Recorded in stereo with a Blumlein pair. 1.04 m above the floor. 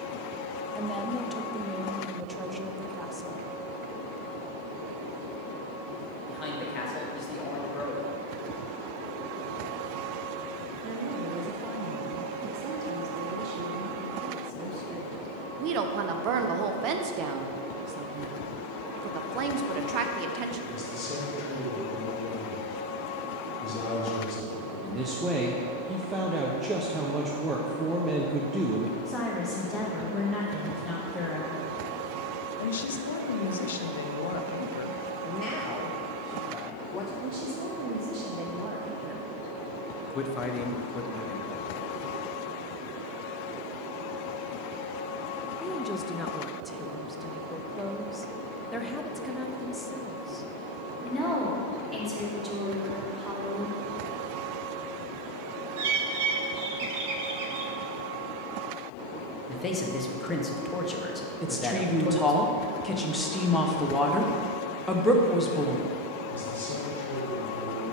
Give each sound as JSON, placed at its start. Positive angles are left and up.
{"t": 0.8, "sound": "a woman speaking", "azimuth_deg": -5, "distance_m": 0.6}
{"t": 6.3, "sound": "a man speaking", "azimuth_deg": 35, "distance_m": 1.4}
{"t": 10.8, "sound": "a woman speaking", "azimuth_deg": -40, "distance_m": 0.7}
{"t": 15.6, "sound": "a woman speaking", "azimuth_deg": -40, "distance_m": 0.6}
{"t": 20.7, "sound": "a man speaking", "azimuth_deg": 40, "distance_m": 1.8}
{"t": 24.8, "sound": "a man speaking", "azimuth_deg": -15, "distance_m": 0.6}
{"t": 29.1, "sound": "a woman speaking", "azimuth_deg": 10, "distance_m": 0.8}
{"t": 32.6, "sound": "a woman speaking", "azimuth_deg": 60, "distance_m": 0.5}
{"t": 35.2, "sound": "a man speaking", "azimuth_deg": 30, "distance_m": 0.6}
{"t": 37.2, "sound": "a woman speaking", "azimuth_deg": -35, "distance_m": 0.8}
{"t": 40.1, "sound": "a man speaking", "azimuth_deg": 30, "distance_m": 0.7}
{"t": 45.6, "sound": "a woman speaking", "azimuth_deg": 5, "distance_m": 0.5}
{"t": 51.0, "sound": "a woman speaking", "azimuth_deg": 0, "distance_m": 1.8}
{"t": 55.8, "sound": "a bird", "azimuth_deg": -50, "distance_m": 0.8}
{"t": 59.5, "sound": "a man speaking", "azimuth_deg": 15, "distance_m": 0.9}
{"t": 61.4, "sound": "a woman speaking", "azimuth_deg": 5, "distance_m": 0.9}
{"t": 66.3, "sound": "a man speaking", "azimuth_deg": 70, "distance_m": 2.5}